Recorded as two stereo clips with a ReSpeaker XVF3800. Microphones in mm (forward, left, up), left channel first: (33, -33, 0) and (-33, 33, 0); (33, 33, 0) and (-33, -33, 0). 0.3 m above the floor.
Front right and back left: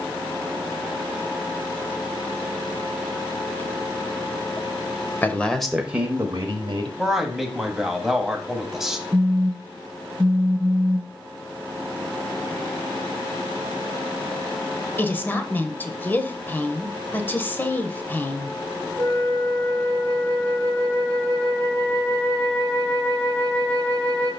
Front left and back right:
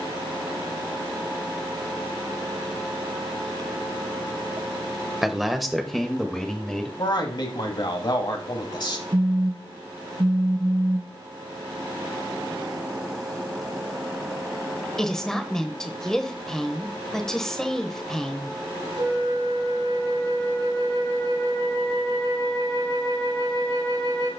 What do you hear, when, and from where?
5.2 s a man speaking: 55° right, 1.0 m; by 6.9 s 130° left, 1.3 m
7.0 s a man speaking: 50° left, 1.4 m
9.1 s a phone buzzing: 140° right, 0.8 m
15.0 s a woman speaking: 30° right, 0.9 m
19.0 s a flute: 115° right, 6 m